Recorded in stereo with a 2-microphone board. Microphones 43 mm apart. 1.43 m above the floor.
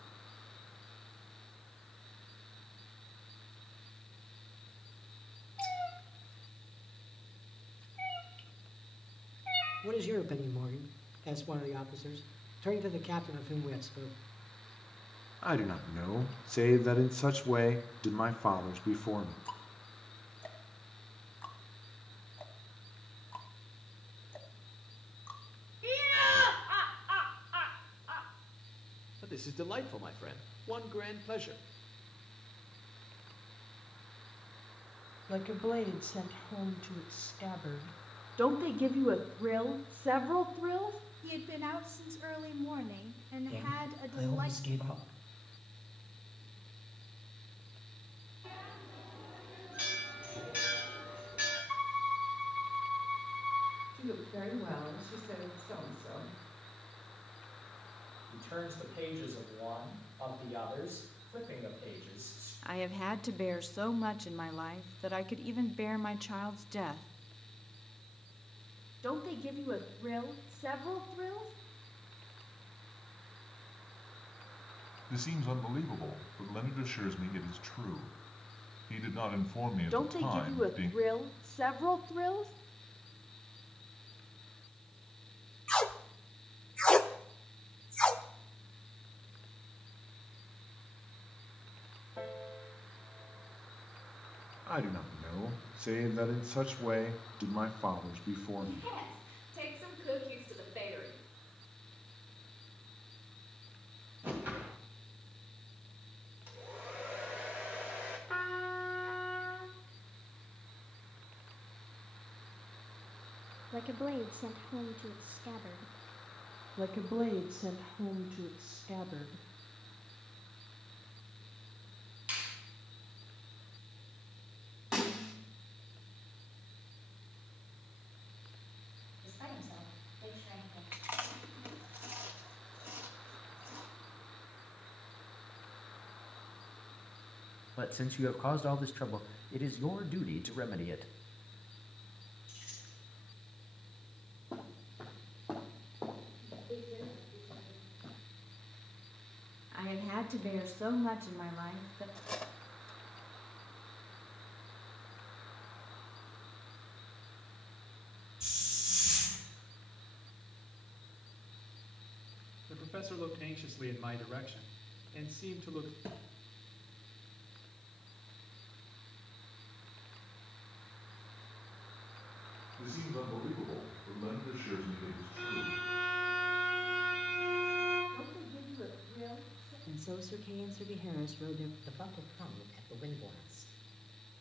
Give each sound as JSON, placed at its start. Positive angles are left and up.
{"t": 5.6, "sound": "a cat meowing", "side_deg": 20, "distance_m": 0.8}
{"t": 9.8, "sound": "a man speaking", "side_deg": -10, "distance_m": 1.1}
{"t": 15.4, "sound": "a man speaking", "side_deg": 15, "distance_m": 0.6}
{"t": 19.4, "sound": "ticking", "side_deg": 30, "distance_m": 1.2}
{"t": 25.8, "sound": "laughter", "side_deg": -75, "distance_m": 1.6}
{"t": 29.2, "sound": "a man speaking", "side_deg": 20, "distance_m": 0.8}
{"t": 35.3, "sound": "a woman speaking", "side_deg": 30, "distance_m": 1.1}
{"t": 38.4, "sound": "a woman speaking", "side_deg": -40, "distance_m": 1.0}
{"t": 41.2, "sound": "a woman speaking", "side_deg": -80, "distance_m": 1.1}
{"t": 43.5, "sound": "a man speaking", "side_deg": -15, "distance_m": 1.7}
{"t": 48.4, "sound": "a bell", "side_deg": -35, "distance_m": 5.5}
{"t": 51.7, "sound": "a violin", "side_deg": -20, "distance_m": 1.4}
{"t": 53.9, "sound": "a woman speaking", "side_deg": -30, "distance_m": 5.5}
{"t": 58.3, "sound": "a man speaking", "side_deg": -85, "distance_m": 7.5}
{"t": 62.6, "sound": "a woman speaking", "side_deg": 0, "distance_m": 0.5}
{"t": 69.0, "sound": "a woman speaking", "side_deg": -15, "distance_m": 1.5}
{"t": 75.1, "sound": "a man speaking", "side_deg": 15, "distance_m": 1.0}
{"t": 79.9, "sound": "a woman speaking", "side_deg": 15, "distance_m": 0.7}
{"t": 85.7, "sound": "tape being pulled", "side_deg": 20, "distance_m": 0.6}
{"t": 92.2, "sound": "a piano", "side_deg": -35, "distance_m": 1.8}
{"t": 94.7, "sound": "a man speaking", "side_deg": -25, "distance_m": 1.2}
{"t": 98.6, "sound": "a woman speaking", "side_deg": -60, "distance_m": 4.5}
{"t": 104.2, "sound": "a whoosh", "side_deg": -50, "distance_m": 2.0}
{"t": 106.5, "sound": "a hair dryer", "side_deg": -55, "distance_m": 2.5}
{"t": 108.3, "sound": "a trumpet", "side_deg": 5, "distance_m": 1.8}
{"t": 113.7, "sound": "a woman speaking", "side_deg": -35, "distance_m": 0.6}
{"t": 116.8, "sound": "a woman speaking", "side_deg": -30, "distance_m": 0.9}
{"t": 122.3, "sound": "a finger snap", "side_deg": -40, "distance_m": 2.5}
{"t": 124.9, "sound": "a snare drum", "side_deg": -15, "distance_m": 2.5}
{"t": 129.2, "sound": "a woman speaking", "side_deg": -85, "distance_m": 8.0}
{"t": 130.9, "sound": "chewing", "side_deg": -55, "distance_m": 1.0}
{"t": 137.8, "sound": "a man speaking", "side_deg": 45, "distance_m": 0.9}
{"t": 142.5, "sound": "keys jangling", "side_deg": -20, "distance_m": 5.0}
{"t": 144.5, "sound": "footsteps", "side_deg": -20, "distance_m": 2.5}
{"t": 149.7, "sound": "a woman speaking", "side_deg": -80, "distance_m": 1.9}
{"t": 152.2, "sound": "cutlery clinking", "side_deg": 15, "distance_m": 0.8}
{"t": 158.4, "sound": "a hiss", "side_deg": -15, "distance_m": 4.0}
{"t": 162.7, "sound": "a man speaking", "side_deg": -30, "distance_m": 1.7}
{"t": 166.1, "sound": "a thud", "side_deg": -50, "distance_m": 2.5}
{"t": 172.8, "sound": "a man speaking", "side_deg": -65, "distance_m": 6.5}
{"t": 175.4, "sound": "a violin", "side_deg": -15, "distance_m": 3.5}
{"t": 178.1, "sound": "a woman speaking", "side_deg": -20, "distance_m": 3.0}
{"t": 179.9, "sound": "a woman speaking", "side_deg": -15, "distance_m": 1.1}
{"t": 181.8, "sound": "a man speaking", "side_deg": -15, "distance_m": 1.9}